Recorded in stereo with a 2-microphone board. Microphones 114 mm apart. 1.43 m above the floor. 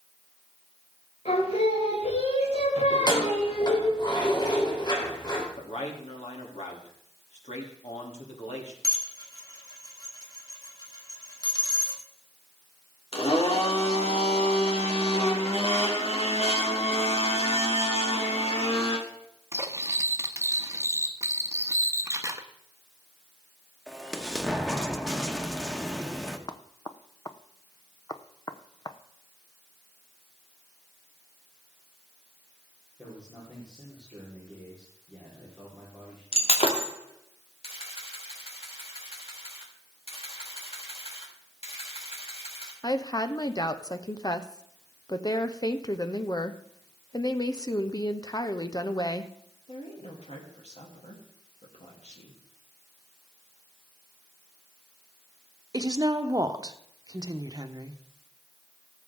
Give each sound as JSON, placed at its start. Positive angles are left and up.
{"t": 1.2, "sound": "singing", "side_deg": 75, "distance_m": 5.5}
{"t": 2.9, "sound": "keys jangling", "side_deg": 35, "distance_m": 3.5}
{"t": 5.6, "sound": "a man speaking", "side_deg": 85, "distance_m": 3.0}
{"t": 8.8, "sound": "dishes clattering", "side_deg": 35, "distance_m": 2.0}
{"t": 13.1, "sound": "a blender", "side_deg": 60, "distance_m": 2.5}
{"t": 19.5, "sound": "cutlery clinking", "side_deg": -25, "distance_m": 1.0}
{"t": 23.9, "sound": "an explosion", "side_deg": 5, "distance_m": 1.3}
{"t": 26.5, "sound": "knocking", "side_deg": 35, "distance_m": 0.6}
{"t": 33.0, "sound": "a man speaking", "side_deg": 0, "distance_m": 4.0}
{"t": 36.3, "sound": "breaking glass", "side_deg": 55, "distance_m": 1.7}
{"t": 37.6, "sound": "a camera shutter", "side_deg": 60, "distance_m": 4.0}
{"t": 42.8, "sound": "a woman speaking", "side_deg": 35, "distance_m": 0.8}
{"t": 49.7, "sound": "a woman speaking", "side_deg": 75, "distance_m": 3.0}
{"t": 55.7, "sound": "a woman speaking", "side_deg": -35, "distance_m": 0.9}